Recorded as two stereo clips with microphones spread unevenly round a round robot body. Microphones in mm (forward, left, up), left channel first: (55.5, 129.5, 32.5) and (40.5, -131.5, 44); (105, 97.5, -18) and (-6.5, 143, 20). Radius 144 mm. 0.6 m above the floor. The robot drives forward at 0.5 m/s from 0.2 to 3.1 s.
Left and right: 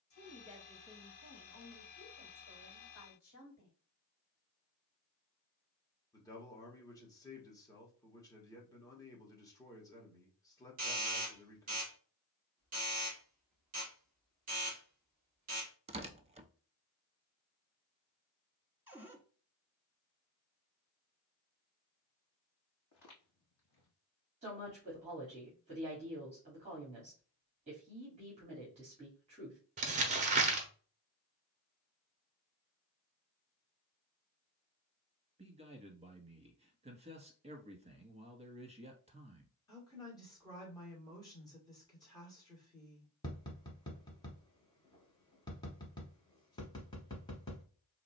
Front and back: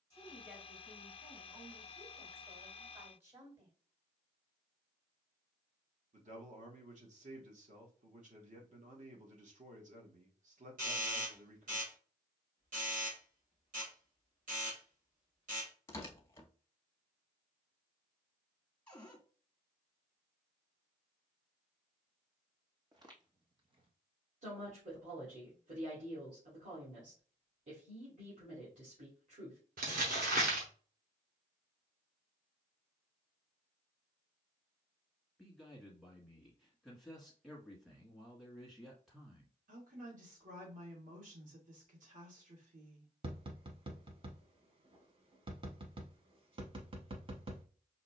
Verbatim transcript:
Timmy does the same thing, only he gets going by jumping. The Devil Army, which had saved itself, but which had yet been unable to destroy its enemy, slept that night in the recruit. So much with apology for the ideals of the columnist. If he be permitted to speak truth. Be guided by me. Confess everything while there is yet time. How can I describe my emotions at this catastrophe?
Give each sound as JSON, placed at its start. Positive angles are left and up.
{"t": 0.1, "sound": "a woman speaking", "azimuth_deg": 65, "distance_m": 2.5}
{"t": 6.1, "sound": "a man speaking", "azimuth_deg": 160, "distance_m": 1.2}
{"t": 10.8, "sound": "a doorbell", "azimuth_deg": -155, "distance_m": 2.5}
{"t": 15.9, "sound": "tearing paper", "azimuth_deg": -35, "distance_m": 0.7}
{"t": 18.9, "sound": "a cupboard door", "azimuth_deg": -10, "distance_m": 1.1}
{"t": 22.9, "sound": "footsteps", "azimuth_deg": 115, "distance_m": 1.3}
{"t": 24.4, "sound": "a woman speaking", "azimuth_deg": -155, "distance_m": 1.8}
{"t": 29.8, "sound": "crumpling", "azimuth_deg": -160, "distance_m": 0.7}
{"t": 35.4, "sound": "a man speaking", "azimuth_deg": -70, "distance_m": 1.1}
{"t": 39.7, "sound": "a woman speaking", "azimuth_deg": 160, "distance_m": 2.0}
{"t": 43.2, "sound": "tapping", "azimuth_deg": 160, "distance_m": 0.7}